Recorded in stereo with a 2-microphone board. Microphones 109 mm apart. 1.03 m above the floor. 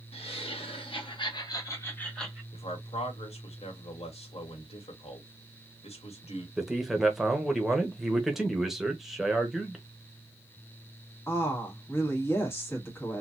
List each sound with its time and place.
0.1 s laughter: 65° left (ahead or behind), 1.5 m; by 2.4 s centre (ahead or behind), 0.9 m
2.5 s a man speaking: 70° left (ahead or behind), 1.3 m
6.6 s a man speaking: centre (ahead or behind), 0.8 m
11.3 s a woman speaking: 20° left (ahead or behind), 1.6 m